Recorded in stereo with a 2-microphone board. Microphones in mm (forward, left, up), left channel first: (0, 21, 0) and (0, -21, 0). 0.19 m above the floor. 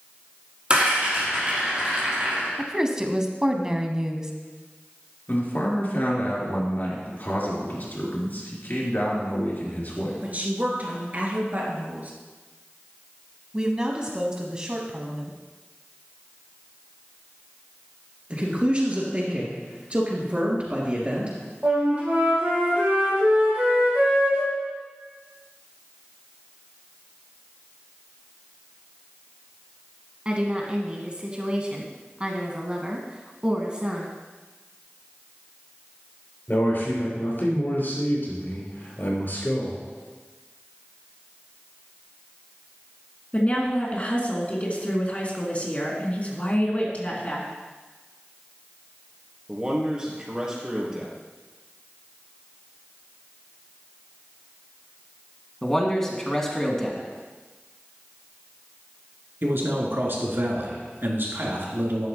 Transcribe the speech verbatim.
At first it was ordinary news. When the farmer found out one night the cause of the disturbance, he came down and awakened his wife. When she worked on him at her buttonholes. We have now disposed of the short parliament. The conclusions of thinking, till confirmed by the event. I do not envy his situation, either as a lover or a son. Now I feel like nothing more to say to me. I must go. But now he'll have to hustle if he gets through with high school this year, and he's wide awake to that fact. The wonders of terrestrial death. The wonders of terrestrial death. He was now across the valley, and his path led along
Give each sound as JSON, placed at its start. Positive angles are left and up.
{"t": 0.7, "sound": "a rattle", "side_deg": -25, "distance_m": 5.0}
{"t": 2.6, "sound": "a woman speaking", "side_deg": -15, "distance_m": 1.0}
{"t": 5.3, "sound": "a man speaking", "side_deg": 50, "distance_m": 3.0}
{"t": 10.2, "sound": "a woman speaking", "side_deg": -40, "distance_m": 3.0}
{"t": 13.5, "sound": "a woman speaking", "side_deg": -20, "distance_m": 1.1}
{"t": 18.3, "sound": "a man speaking", "side_deg": -30, "distance_m": 3.5}
{"t": 21.6, "sound": "a flute", "side_deg": -30, "distance_m": 5.5}
{"t": 30.2, "sound": "a woman speaking", "side_deg": -25, "distance_m": 1.7}
{"t": 36.5, "sound": "a man speaking", "side_deg": 50, "distance_m": 4.5}
{"t": 43.3, "sound": "a woman speaking", "side_deg": 35, "distance_m": 2.5}
{"t": 49.5, "sound": "a man speaking", "side_deg": -20, "distance_m": 3.5}
{"t": 55.6, "sound": "a man speaking", "side_deg": 10, "distance_m": 1.9}
{"t": 59.4, "sound": "a man speaking", "side_deg": -60, "distance_m": 3.0}